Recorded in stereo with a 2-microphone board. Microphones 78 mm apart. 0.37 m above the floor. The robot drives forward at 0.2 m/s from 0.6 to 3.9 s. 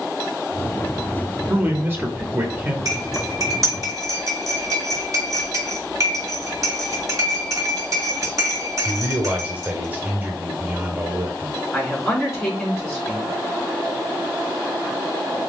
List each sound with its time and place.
1.5 s a man speaking: 25° right (ahead or behind), 0.9 m
2.9 s cutlery clinking: 50° right (ahead or behind), 2.0 m; by 9.8 s 45° right (ahead or behind), 2 m
8.8 s a man speaking: 20° right (ahead or behind), 0.8 m
11.7 s a man speaking: 5° right (ahead or behind), 3 m